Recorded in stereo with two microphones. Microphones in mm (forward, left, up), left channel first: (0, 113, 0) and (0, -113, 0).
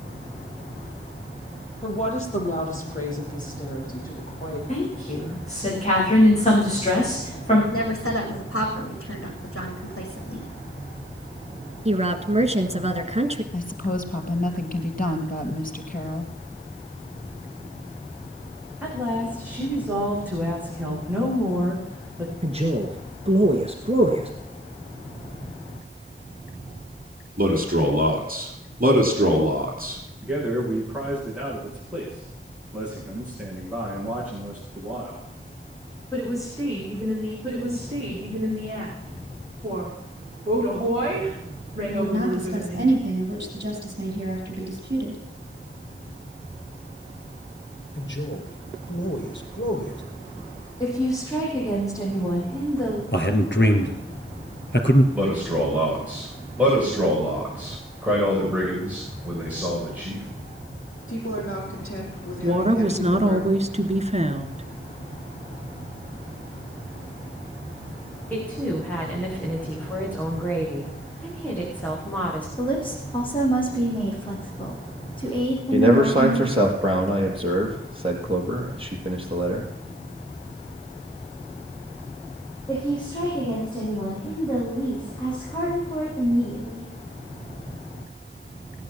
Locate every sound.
1.8 s a woman speaking: 30° left (ahead or behind), 4 m; by 4.6 s 40° left (ahead or behind), 7.5 m
4.7 s a woman speaking: 30° left (ahead or behind), 9.5 m
7.7 s a woman speaking: 70° left (ahead or behind), 6 m
11.8 s a woman speaking: 30° right (ahead or behind), 1.4 m
13.5 s a woman speaking: 40° left (ahead or behind), 2.5 m
18.8 s a woman speaking: 5° right (ahead or behind), 8.5 m
22.4 s a man speaking: 30° right (ahead or behind), 1.6 m
27.4 s a man speaking: 40° right (ahead or behind), 3 m
30.2 s a man speaking: 5° right (ahead or behind), 9 m
36.1 s a woman speaking: 15° left (ahead or behind), 7 m
37.4 s a woman speaking: 30° right (ahead or behind), 7 m
41.9 s a woman speaking: 45° right (ahead or behind), 5 m
48.0 s a man speaking: 55° left (ahead or behind), 3 m
50.8 s a woman speaking: 15° left (ahead or behind), 6.5 m
53.1 s a man speaking: 50° left (ahead or behind), 2.5 m
55.1 s a man speaking: 5° right (ahead or behind), 10 m
61.1 s a woman speaking: 65° left (ahead or behind), 5.5 m
62.4 s a woman speaking: 30° right (ahead or behind), 1.2 m
68.3 s a woman speaking: 5° left (ahead or behind), 8 m
72.6 s a woman speaking: 20° left (ahead or behind), 6.5 m
75.7 s a man speaking: 25° right (ahead or behind), 3.5 m
82.7 s a woman speaking: 20° left (ahead or behind), 6.5 m